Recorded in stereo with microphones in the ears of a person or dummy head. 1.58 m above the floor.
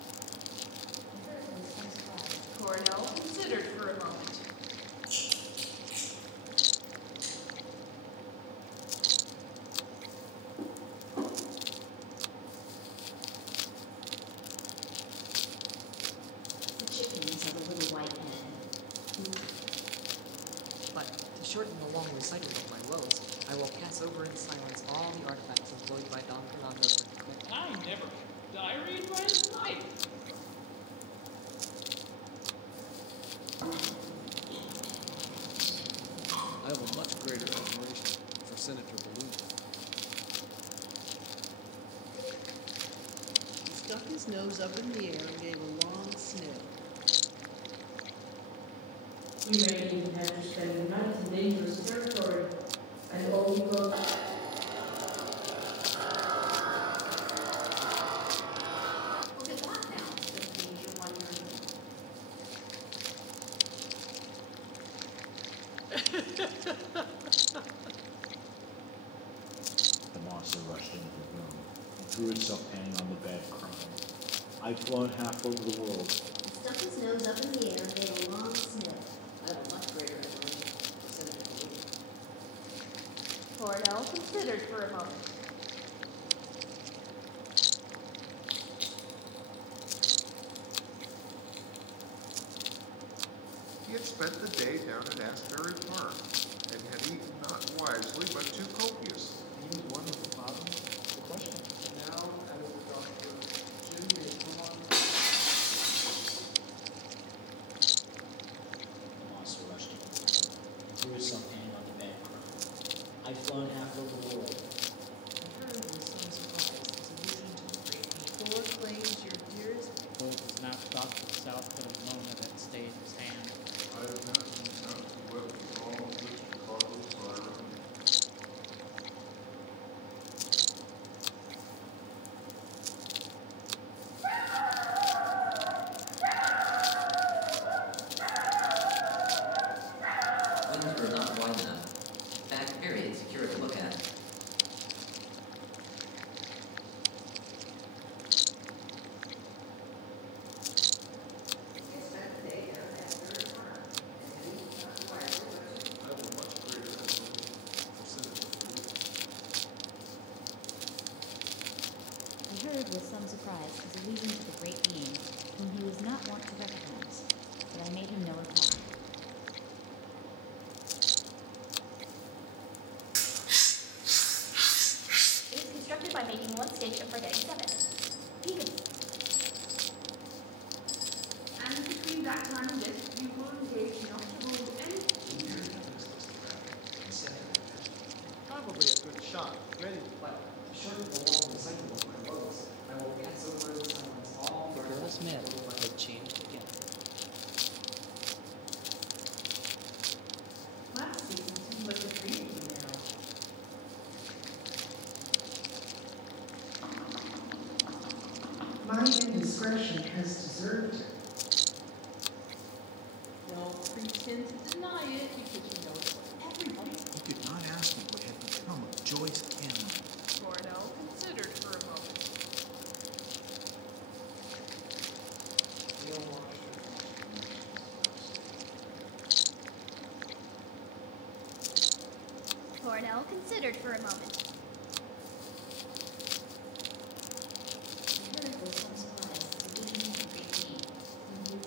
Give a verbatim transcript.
Coronel considered for a moment. The chickens have a little white hen. But to shorten the long recital of my woes, I will pass over in silence all the artifacts employed by Don Fernando for the quick. I never kept a diary in my life. I have a much greater admiration for Senator Beluga. He stuck his nose up in the air and gave a long sniff. We may even have to spend the night in dangerous territory, and all because... Look at that now, the danger wondering. The monster rushed into the room and threw itself hanging on the bed, crying. I've flown half over the world. He stuck his nose up in the air and gave a long sniff. I have a much greater admiration for Senator Beluga. Coronel considered for a moment. He had spent the day down at Asbury Park, and had eaten not wisely, but too copious. He was one of the bottom of the question. Now, as the doctor, Jim may come on. The monster rushed in. Threw himself hanging on the bed, crying. I've flown half over the world. I heard with some surprise this allusion to the great people. Thor claims your dearest. It was not stopped to the south, but a Mona that stayed his hand. I have not been out to what was all of which Carlos are. Windows were not wide enough. In fact, very insecure to look at. With some surprise his allusion to the great being, whom he was not wont to recognize, but I made him no reply. It was constructed by making one station for getting seven. Even. And between that time and this, you will engage not to hold any. Probably a good shot, ready to play. To shorten the long recital of my woes, I will pass over in silence all the girl's mantle had changed again. Last season seemed like a dream to me now. My indiscretion has deserved it. Don't pretend to deny it because you know it's what everybody. You could not ask me what had become of Joyce Cameron. Coronel considered for a moment. Coronel considered for a moment.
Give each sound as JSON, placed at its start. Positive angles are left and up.
{"t": 1.1, "sound": "a woman speaking", "side_deg": 5, "distance_m": 6.0}
{"t": 2.5, "sound": "a woman speaking", "side_deg": 75, "distance_m": 2.0}
{"t": 5.1, "sound": "a crack", "side_deg": -20, "distance_m": 6.0}
{"t": 6.8, "sound": "a ringtone", "side_deg": -5, "distance_m": 1.3}
{"t": 10.6, "sound": "dishes clattering", "side_deg": -15, "distance_m": 3.0}
{"t": 16.8, "sound": "a woman speaking", "side_deg": 60, "distance_m": 1.7}
{"t": 19.4, "sound": "snoring", "side_deg": -30, "distance_m": 1.4}
{"t": 20.9, "sound": "a man speaking", "side_deg": -65, "distance_m": 0.8}
{"t": 27.4, "sound": "a woman speaking", "side_deg": 30, "distance_m": 1.7}
{"t": 33.6, "sound": "chewing", "side_deg": -30, "distance_m": 3.5}
{"t": 36.6, "sound": "a man speaking", "side_deg": 40, "distance_m": 0.7}
{"t": 42.2, "sound": "a cowbell", "side_deg": 55, "distance_m": 4.0}
{"t": 43.7, "sound": "a woman speaking", "side_deg": -50, "distance_m": 0.8}
{"t": 49.5, "sound": "a woman speaking", "side_deg": -50, "distance_m": 5.0}
{"t": 53.9, "sound": "a zipper", "side_deg": -15, "distance_m": 0.6}
{"t": 59.4, "sound": "a woman speaking", "side_deg": 15, "distance_m": 5.0}
{"t": 65.9, "sound": "a giggle", "side_deg": -10, "distance_m": 0.7}
{"t": 70.1, "sound": "a man speaking", "side_deg": 0, "distance_m": 1.0}
{"t": 76.5, "sound": "a woman speaking", "side_deg": 80, "distance_m": 1.5}
{"t": 79.4, "sound": "a man speaking", "side_deg": 60, "distance_m": 3.5}
{"t": 83.6, "sound": "a woman speaking", "side_deg": 25, "distance_m": 0.8}
{"t": 88.4, "sound": "crushing", "side_deg": -15, "distance_m": 0.6}
{"t": 93.9, "sound": "a man speaking", "side_deg": -60, "distance_m": 1.0}
{"t": 99.5, "sound": "a man speaking", "side_deg": -5, "distance_m": 2.0}
{"t": 101.8, "sound": "a man speaking", "side_deg": 70, "distance_m": 1.6}
{"t": 104.9, "sound": "breaking glass", "side_deg": 0, "distance_m": 1.4}
{"t": 109.2, "sound": "a man speaking", "side_deg": 15, "distance_m": 2.5}
{"t": 115.4, "sound": "a woman speaking", "side_deg": -80, "distance_m": 1.6}
{"t": 118.4, "sound": "a woman speaking", "side_deg": 55, "distance_m": 1.1}
{"t": 120.2, "sound": "a man speaking", "side_deg": 40, "distance_m": 0.5}
{"t": 123.8, "sound": "a man speaking", "side_deg": 10, "distance_m": 3.0}
{"t": 134.2, "sound": "a dog barking", "side_deg": -15, "distance_m": 1.9}
{"t": 140.7, "sound": "a man speaking", "side_deg": 65, "distance_m": 2.5}
{"t": 151.9, "sound": "a man speaking", "side_deg": 55, "distance_m": 3.5}
{"t": 156.0, "sound": "a man speaking", "side_deg": -85, "distance_m": 2.5}
{"t": 162.5, "sound": "a woman speaking", "side_deg": 40, "distance_m": 0.5}
{"t": 168.7, "sound": "a whoosh", "side_deg": 25, "distance_m": 2.0}
{"t": 173.2, "sound": "a bird", "side_deg": -60, "distance_m": 0.7}
{"t": 175.5, "sound": "a woman speaking", "side_deg": 0, "distance_m": 1.6}
{"t": 177.7, "sound": "a bell", "side_deg": 55, "distance_m": 3.5}
{"t": 181.6, "sound": "a woman speaking", "side_deg": -90, "distance_m": 2.5}
{"t": 185.2, "sound": "a man speaking", "side_deg": -60, "distance_m": 5.0}
{"t": 188.2, "sound": "a man speaking", "side_deg": 5, "distance_m": 1.4}
{"t": 190.2, "sound": "a man speaking", "side_deg": 0, "distance_m": 3.0}
{"t": 194.7, "sound": "a man speaking", "side_deg": -45, "distance_m": 0.9}
{"t": 200.9, "sound": "a woman speaking", "side_deg": 20, "distance_m": 3.5}
{"t": 206.8, "sound": "tapping", "side_deg": 15, "distance_m": 5.0}
{"t": 208.8, "sound": "a woman speaking", "side_deg": 10, "distance_m": 6.0}
{"t": 213.5, "sound": "a woman speaking", "side_deg": 10, "distance_m": 2.0}
{"t": 217.1, "sound": "a man speaking", "side_deg": -90, "distance_m": 0.9}
{"t": 220.3, "sound": "a woman speaking", "side_deg": -70, "distance_m": 0.9}
{"t": 226.0, "sound": "a man speaking", "side_deg": -35, "distance_m": 5.0}
{"t": 232.8, "sound": "a woman speaking", "side_deg": -45, "distance_m": 0.6}
{"t": 238.2, "sound": "a woman speaking", "side_deg": 60, "distance_m": 3.0}